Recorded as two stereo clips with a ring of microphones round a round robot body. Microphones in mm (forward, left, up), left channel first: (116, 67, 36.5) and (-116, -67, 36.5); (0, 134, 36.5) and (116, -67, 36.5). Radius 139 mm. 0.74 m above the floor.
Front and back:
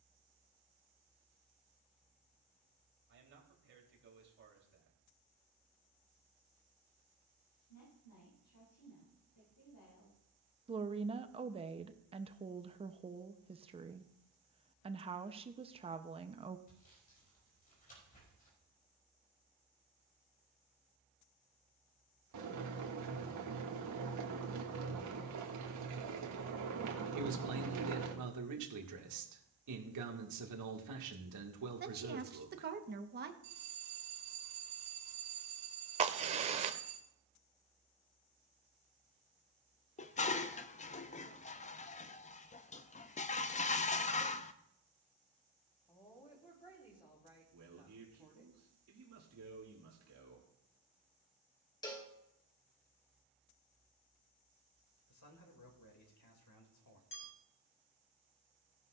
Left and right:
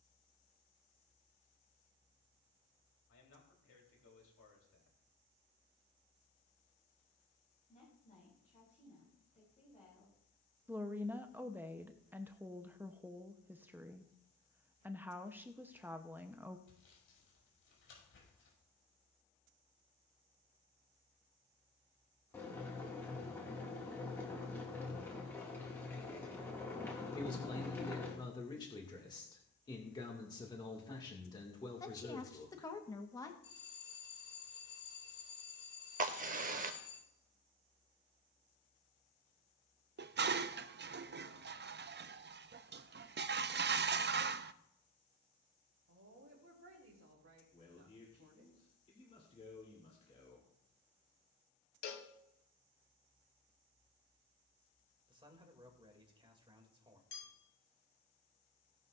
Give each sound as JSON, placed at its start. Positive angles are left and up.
{"t": 3.1, "sound": "a man speaking", "azimuth_deg": 160, "distance_m": 3.5}
{"t": 7.7, "sound": "a woman speaking", "azimuth_deg": 60, "distance_m": 7.0}
{"t": 10.7, "sound": "a woman speaking", "azimuth_deg": -125, "distance_m": 0.7}
{"t": 16.7, "sound": "sawing", "azimuth_deg": 90, "distance_m": 5.5}
{"t": 22.3, "sound": "boiling", "azimuth_deg": -160, "distance_m": 1.9}
{"t": 27.1, "sound": "a man speaking", "azimuth_deg": -165, "distance_m": 1.9}
{"t": 31.8, "sound": "a woman speaking", "azimuth_deg": -170, "distance_m": 1.1}
{"t": 33.4, "sound": "a bell", "azimuth_deg": -170, "distance_m": 2.5}
{"t": 36.0, "sound": "a crack", "azimuth_deg": -95, "distance_m": 0.5}
{"t": 40.0, "sound": "dishes clattering", "azimuth_deg": -30, "distance_m": 0.5}
{"t": 45.9, "sound": "a woman speaking", "azimuth_deg": -40, "distance_m": 3.0}
{"t": 47.5, "sound": "a man speaking", "azimuth_deg": -175, "distance_m": 2.5}
{"t": 51.8, "sound": "a cowbell", "azimuth_deg": 105, "distance_m": 1.7}
{"t": 55.1, "sound": "a man speaking", "azimuth_deg": 10, "distance_m": 2.5}
{"t": 57.1, "sound": "a bell", "azimuth_deg": 80, "distance_m": 3.0}